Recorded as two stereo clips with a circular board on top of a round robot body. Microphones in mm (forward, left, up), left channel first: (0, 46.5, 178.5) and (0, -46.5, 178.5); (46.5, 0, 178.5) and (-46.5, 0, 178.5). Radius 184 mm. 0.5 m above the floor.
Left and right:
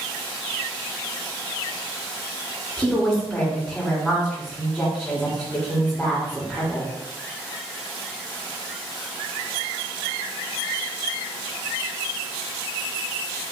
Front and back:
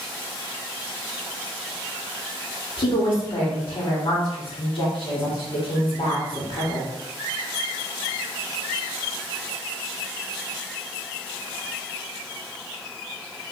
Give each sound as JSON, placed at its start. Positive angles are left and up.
{"t": 2.8, "sound": "a woman speaking", "azimuth_deg": 0, "distance_m": 1.9}